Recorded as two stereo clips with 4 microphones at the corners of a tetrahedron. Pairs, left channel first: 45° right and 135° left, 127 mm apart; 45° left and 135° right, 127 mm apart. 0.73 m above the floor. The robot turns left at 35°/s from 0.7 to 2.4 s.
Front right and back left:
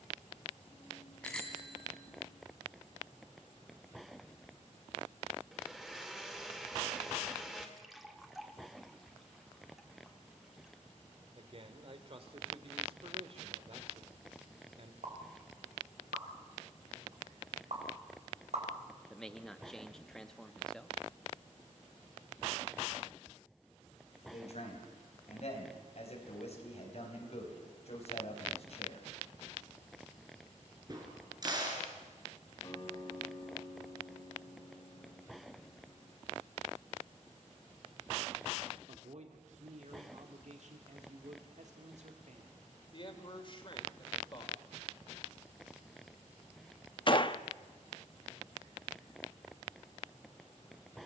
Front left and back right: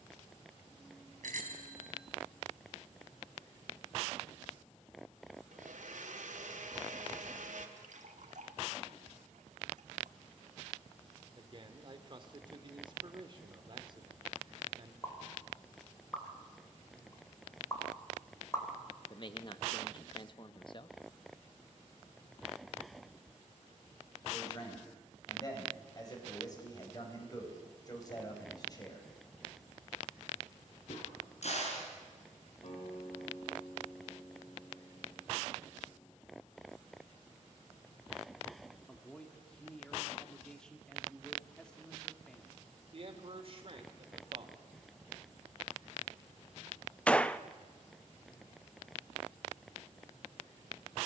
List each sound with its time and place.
1.2 s a bicycle bell: 125° right, 4 m; by 1.9 s 150° right, 4 m
5.5 s a blender: 140° right, 2 m
7.8 s a splash: 135° right, 1.6 m
11.3 s a man speaking: 175° left, 1.9 m
15.0 s a pop: 110° left, 3.5 m
19.1 s a man speaking: 35° left, 0.8 m
24.3 s a man speaking: 15° right, 4.5 m
30.9 s a crack: 75° left, 4 m
32.6 s a guitar: 15° left, 4 m
38.9 s a man speaking: 130° left, 1.8 m
42.9 s a man speaking: 90° right, 2.5 m
47.1 s a gunshot: 35° right, 0.6 m